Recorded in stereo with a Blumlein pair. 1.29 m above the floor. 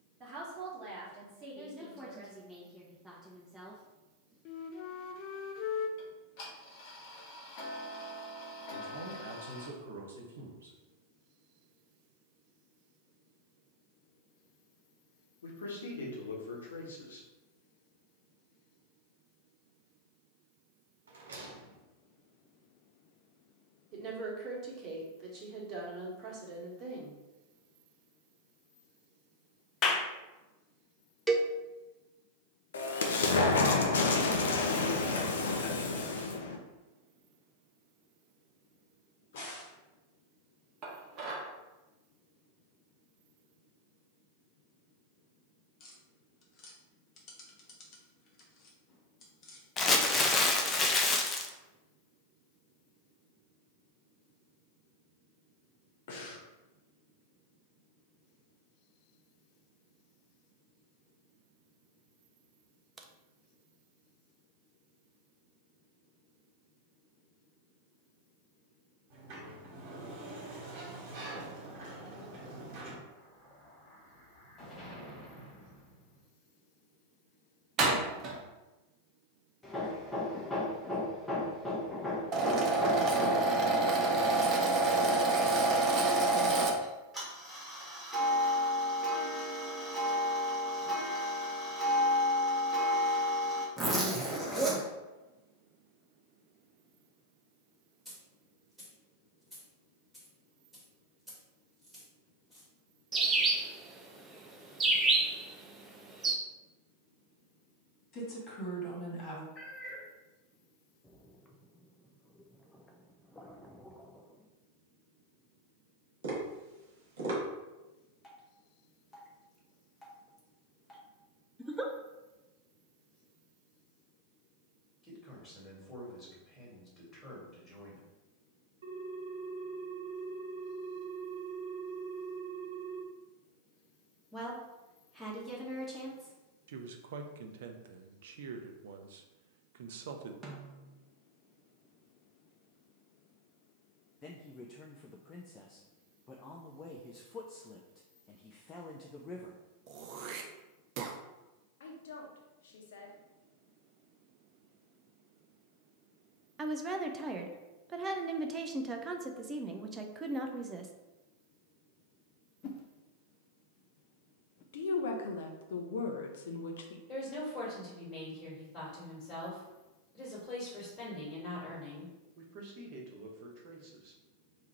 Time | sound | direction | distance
0.2 | a woman speaking | 25° right | 1.5 m
1.6 | a woman speaking | straight ahead | 1.1 m
4.5 | a flute | 40° left | 0.5 m
6.0 | ticking | 45° left | 1.0 m
8.7 | a man speaking | 70° right | 1.2 m
15.4 | a man speaking | 70° left | 1.1 m
21.1 | a rattle | 70° right | 0.9 m
23.9 | a woman speaking | 30° right | 1.6 m
29.8 | a clap | 35° left | 0.6 m
31.3 | a cowbell | straight ahead | 0.5 m
32.7 | an explosion | 65° left | 0.5 m
39.3 | a crack | 55° left | 1.2 m
40.8 | dishes clattering | 35° right | 1.3 m
45.8 | tapping | 30° left | 1.1 m
49.8 | crumpling | 20° left | 0.6 m
56.1 | breathing | 55° left | 0.8 m
63.0 | a crack | 15° right | 0.6 m
69.1 | a sliding door | 45° right | 1.8 m
73.0 | an explosion | 25° left | 2 m
77.8 | a door slam | 25° right | 0.8 m
79.6 | hammering | 10° left | 1.1 m
82.3 | a drill | 30° right | 0.7 m
86.8 | ticking | straight ahead | 1.6 m
93.8 | a zipper | 10° right | 1.3 m
98.0 | a dropped coin | straight ahead | 1.7 m
103.1 | a bird | 20° right | 0.7 m
108.1 | a woman speaking | 25° left | 2 m
109.5 | a cat meowing | 20° left | 2 m
111.0 | a splash | 10° left | 0.8 m
116.2 | tapping | 60° right | 1.4 m
118.2 | dripping | 15° left | 1.2 m
121.6 | a giggle | straight ahead | 0.6 m
125.0 | a man speaking | 15° left | 1.9 m
128.8 | a ringtone | 65° right | 0.6 m
134.3 | a woman speaking | straight ahead | 1.4 m
136.7 | a man speaking | 60° right | 0.5 m
140.4 | a snare drum | 15° right | 1.1 m
144.2 | a man speaking | 25° left | 0.6 m
149.9 | throat clearing | 45° right | 0.6 m
151.8 | a woman speaking | 60° left | 1.0 m
156.6 | a woman speaking | 20° right | 0.6 m
162.6 | a whoosh | 40° left | 0.5 m
164.7 | a woman speaking | 60° left | 0.6 m
167.1 | a woman speaking | 20° left | 1.9 m
172.4 | a man speaking | 45° right | 1.2 m